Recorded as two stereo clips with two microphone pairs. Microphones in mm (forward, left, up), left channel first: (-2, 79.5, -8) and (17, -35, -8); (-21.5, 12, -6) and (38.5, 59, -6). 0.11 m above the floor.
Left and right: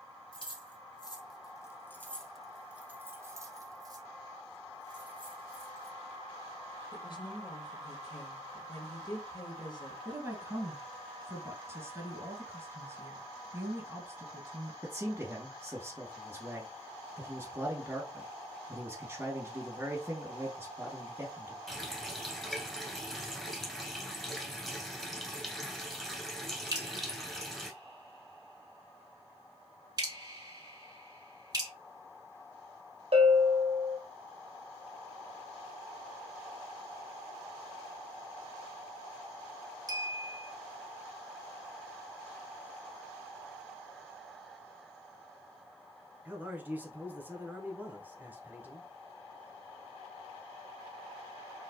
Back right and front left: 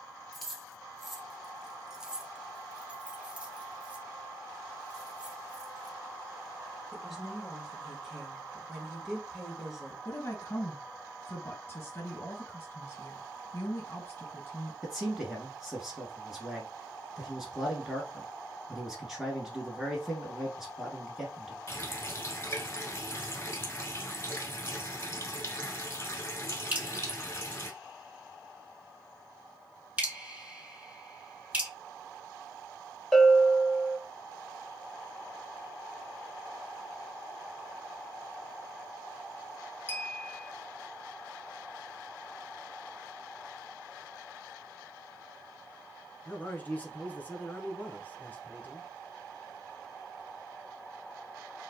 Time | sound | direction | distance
0.3 | keys jangling | 130° left | 1.3 m
6.9 | a woman speaking | 120° left | 1.8 m
10.1 | a woman speaking | 120° right | 1.4 m
14.8 | a man speaking | 35° right | 1.3 m
21.7 | a running tap | straight behind | 1.1 m
26.7 | dripping | 30° right | 2.5 m
33.1 | a bell | 55° right | 0.7 m
39.9 | a clink | 100° right | 0.9 m
46.2 | a man speaking | 125° right | 1.2 m